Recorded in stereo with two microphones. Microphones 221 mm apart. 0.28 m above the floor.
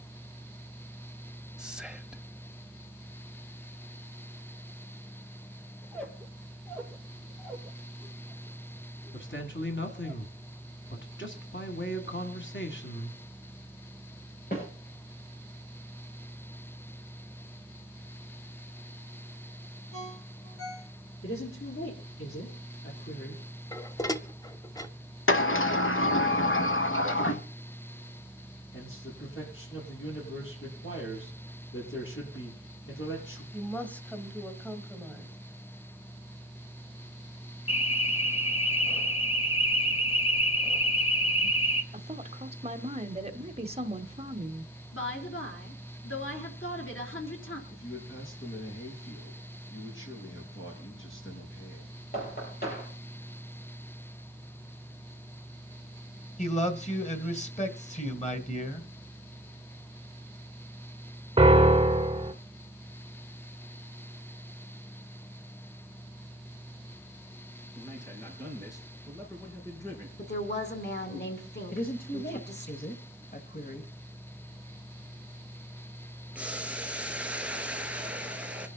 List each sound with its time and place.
1.6 s whispering: 5° right (ahead or behind), 1.1 m
5.8 s a squeak: 5° left (ahead or behind), 2.5 m
9.1 s a man speaking: 55° left (ahead or behind), 1.9 m
14.5 s a snare drum: 45° left (ahead or behind), 9 m
19.9 s a ringtone: 85° left, 3 m
21.2 s a woman speaking: 75° left (ahead or behind), 5 m
23.7 s dishes clattering: 15° left (ahead or behind), 0.8 m
25.3 s a sliding door: 65° left (ahead or behind), 1.1 m
28.7 s a man speaking: 65° left (ahead or behind), 8 m
33.5 s a woman speaking: 5° left (ahead or behind), 1.5 m
37.7 s an alarm: 25° left (ahead or behind), 0.9 m
41.9 s a woman speaking: 30° right (ahead or behind), 1.0 m
44.9 s a woman speaking: 70° left (ahead or behind), 4 m
47.7 s a man speaking: 65° left (ahead or behind), 5.5 m
52.1 s knocking: 45° left (ahead or behind), 8 m
56.4 s a man speaking: 30° left (ahead or behind), 1.6 m
61.4 s a piano: 25° right (ahead or behind), 0.7 m
67.8 s a man speaking: 15° left (ahead or behind), 4.5 m
70.2 s a woman speaking: 50° left (ahead or behind), 3 m
71.7 s a woman speaking: 40° left (ahead or behind), 1.3 m
76.3 s boiling: 5° right (ahead or behind), 1.2 m